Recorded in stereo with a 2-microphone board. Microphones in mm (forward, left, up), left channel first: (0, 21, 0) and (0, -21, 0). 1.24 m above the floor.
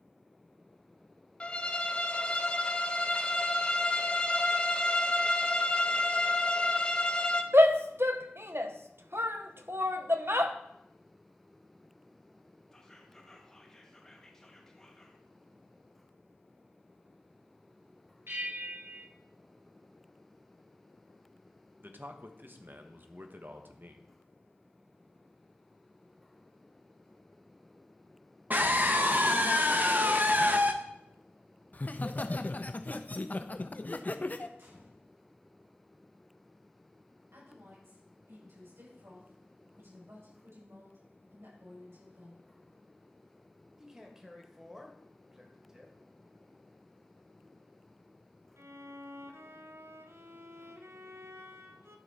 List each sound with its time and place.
1.4 s a violin: 25° left (ahead or behind), 0.6 m
7.5 s a shout: 70° right (ahead or behind), 0.9 m
12.7 s whispering: 10° left (ahead or behind), 1.9 m
18.3 s a bell: 70° right (ahead or behind), 4 m
21.8 s a man speaking: 50° right (ahead or behind), 1.1 m
28.5 s a scream: 45° right (ahead or behind), 1.2 m
31.7 s laughter: 40° left (ahead or behind), 0.7 m
34.6 s a gunshot: 70° right (ahead or behind), 3 m
37.3 s a woman speaking: 85° right, 6.5 m
43.8 s a man speaking: 10° right (ahead or behind), 1.9 m
48.6 s a violin: 90° right, 0.8 m